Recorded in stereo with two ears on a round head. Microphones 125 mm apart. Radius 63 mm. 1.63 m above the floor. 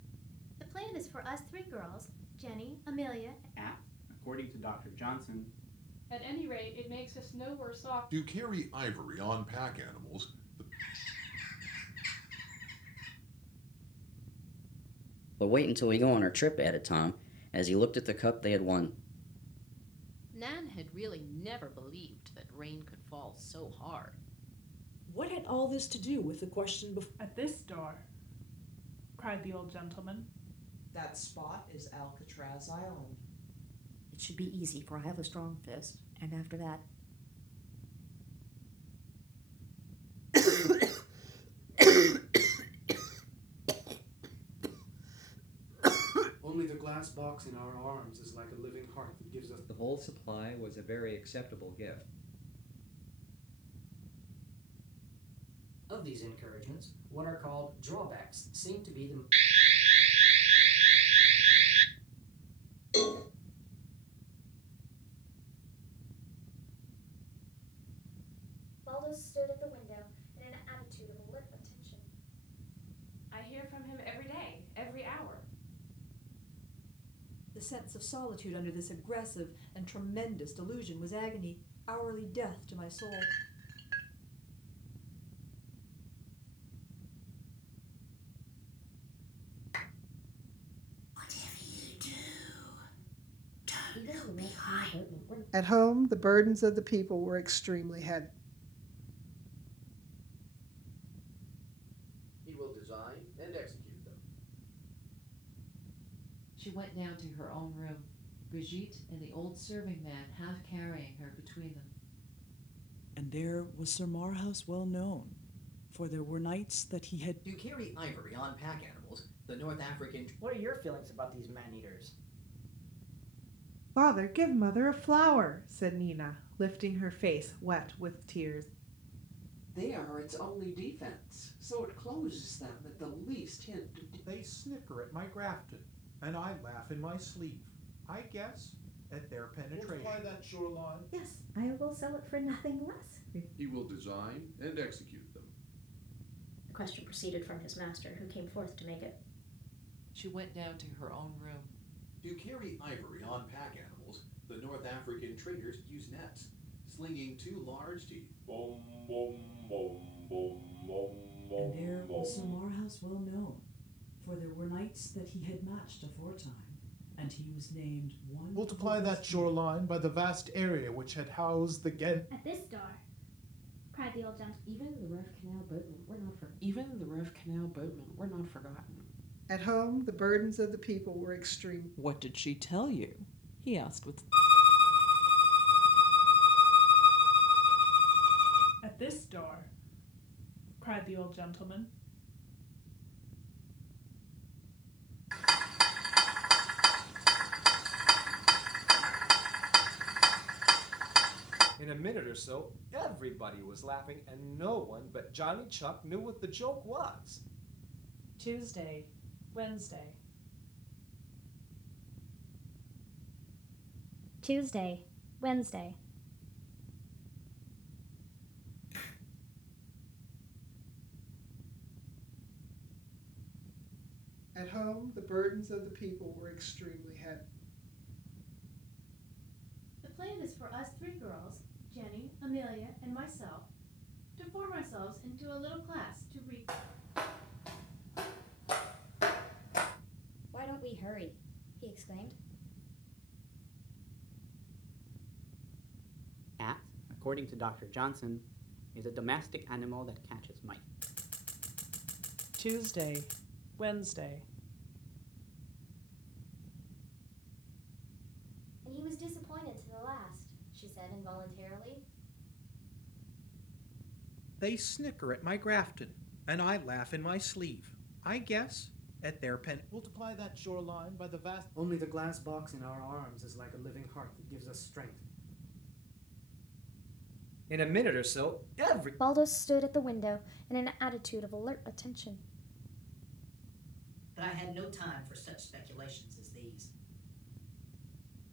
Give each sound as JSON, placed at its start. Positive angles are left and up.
{"t": 0.6, "sound": "a woman speaking", "side_deg": -5, "distance_m": 1.9}
{"t": 3.6, "sound": "a man speaking", "side_deg": 65, "distance_m": 3.5}
{"t": 6.1, "sound": "a woman speaking", "side_deg": 40, "distance_m": 5.0}
{"t": 8.1, "sound": "a man speaking", "side_deg": -35, "distance_m": 1.2}
{"t": 10.7, "sound": "a bird", "side_deg": 60, "distance_m": 2.0}
{"t": 15.4, "sound": "a man speaking", "side_deg": 55, "distance_m": 0.6}
{"t": 20.3, "sound": "a woman speaking", "side_deg": 5, "distance_m": 1.3}
{"t": 25.1, "sound": "a woman speaking", "side_deg": 50, "distance_m": 1.2}
{"t": 27.2, "sound": "a woman speaking", "side_deg": -10, "distance_m": 1.5}
{"t": 30.9, "sound": "a woman speaking", "side_deg": 65, "distance_m": 2.5}
{"t": 34.1, "sound": "a woman speaking", "side_deg": -15, "distance_m": 1.1}
{"t": 40.3, "sound": "a cough", "side_deg": -25, "distance_m": 0.8}
{"t": 46.4, "sound": "a man speaking", "side_deg": -35, "distance_m": 4.0}
{"t": 49.7, "sound": "a man speaking", "side_deg": 75, "distance_m": 0.9}
{"t": 55.9, "sound": "a man speaking", "side_deg": -30, "distance_m": 7.0}
{"t": 59.3, "sound": "an alarm", "side_deg": -45, "distance_m": 0.6}
{"t": 62.9, "sound": "a cowbell", "side_deg": 55, "distance_m": 3.5}
{"t": 68.9, "sound": "a woman speaking", "side_deg": 45, "distance_m": 6.5}
{"t": 73.3, "sound": "a woman speaking", "side_deg": 65, "distance_m": 5.0}
{"t": 77.5, "sound": "a woman speaking", "side_deg": 30, "distance_m": 1.2}
{"t": 83.0, "sound": "a clink", "side_deg": -25, "distance_m": 0.7}
{"t": 89.7, "sound": "a clap", "side_deg": 50, "distance_m": 3.5}
{"t": 91.2, "sound": "whispering", "side_deg": 80, "distance_m": 2.5}
{"t": 93.9, "sound": "a woman speaking", "side_deg": 55, "distance_m": 1.6}
{"t": 95.5, "sound": "a woman speaking", "side_deg": -25, "distance_m": 0.6}
{"t": 102.5, "sound": "a man speaking", "side_deg": -35, "distance_m": 5.5}
{"t": 106.6, "sound": "a woman speaking", "side_deg": 30, "distance_m": 1.6}
{"t": 113.2, "sound": "a woman speaking", "side_deg": 50, "distance_m": 0.5}
{"t": 117.5, "sound": "a man speaking", "side_deg": 30, "distance_m": 2.5}
{"t": 120.4, "sound": "a man speaking", "side_deg": -30, "distance_m": 1.9}
{"t": 124.0, "sound": "a woman speaking", "side_deg": -65, "distance_m": 0.6}
{"t": 129.8, "sound": "a woman speaking", "side_deg": 20, "distance_m": 4.0}
{"t": 134.3, "sound": "a man speaking", "side_deg": -25, "distance_m": 1.2}
{"t": 139.7, "sound": "a man speaking", "side_deg": 55, "distance_m": 5.5}
{"t": 141.1, "sound": "a woman speaking", "side_deg": -60, "distance_m": 1.3}
{"t": 143.6, "sound": "a man speaking", "side_deg": -70, "distance_m": 2.0}
{"t": 146.7, "sound": "a woman speaking", "side_deg": 75, "distance_m": 3.0}
{"t": 150.2, "sound": "a woman speaking", "side_deg": -40, "distance_m": 1.5}
{"t": 152.2, "sound": "a man speaking", "side_deg": 40, "distance_m": 4.5}
{"t": 158.5, "sound": "singing", "side_deg": -45, "distance_m": 4.0}
{"t": 161.6, "sound": "a woman speaking", "side_deg": 65, "distance_m": 2.5}
{"t": 168.6, "sound": "a man speaking", "side_deg": -30, "distance_m": 1.4}
{"t": 172.3, "sound": "a woman speaking", "side_deg": -60, "distance_m": 2.0}
{"t": 174.7, "sound": "a woman speaking", "side_deg": -20, "distance_m": 1.7}
{"t": 176.6, "sound": "a woman speaking", "side_deg": -5, "distance_m": 2.5}
{"t": 179.5, "sound": "a woman speaking", "side_deg": -70, "distance_m": 1.6}
{"t": 182.0, "sound": "a woman speaking", "side_deg": 40, "distance_m": 0.6}
{"t": 184.3, "sound": "a violin", "side_deg": 40, "distance_m": 1.1}
{"t": 188.8, "sound": "a woman speaking", "side_deg": 45, "distance_m": 2.5}
{"t": 195.3, "sound": "a rattle", "side_deg": -5, "distance_m": 1.1}
{"t": 201.8, "sound": "a man speaking", "side_deg": -30, "distance_m": 1.5}
{"t": 208.4, "sound": "a woman speaking", "side_deg": -35, "distance_m": 3.0}
{"t": 214.4, "sound": "a woman speaking", "side_deg": -5, "distance_m": 0.5}
{"t": 218.9, "sound": "a hiss", "side_deg": 50, "distance_m": 1.3}
{"t": 224.6, "sound": "a woman speaking", "side_deg": -60, "distance_m": 3.5}
{"t": 230.0, "sound": "a woman speaking", "side_deg": -40, "distance_m": 4.0}
{"t": 236.7, "sound": "footsteps", "side_deg": -20, "distance_m": 3.5}
{"t": 240.5, "sound": "a woman speaking", "side_deg": 40, "distance_m": 1.4}
{"t": 246.6, "sound": "a man speaking", "side_deg": -30, "distance_m": 0.8}
{"t": 251.0, "sound": "scissors", "side_deg": 10, "distance_m": 3.0}
{"t": 252.6, "sound": "a woman speaking", "side_deg": -35, "distance_m": 0.7}
{"t": 258.9, "sound": "a woman speaking", "side_deg": -35, "distance_m": 4.5}
{"t": 264.6, "sound": "a man speaking", "side_deg": 75, "distance_m": 0.6}
{"t": 269.9, "sound": "a man speaking", "side_deg": -35, "distance_m": 1.1}
{"t": 271.8, "sound": "a man speaking", "side_deg": -25, "distance_m": 2.0}
{"t": 277.7, "sound": "a man speaking", "side_deg": -70, "distance_m": 1.1}
{"t": 279.2, "sound": "a woman speaking", "side_deg": 25, "distance_m": 0.7}
{"t": 284.4, "sound": "a man speaking", "side_deg": -45, "distance_m": 6.0}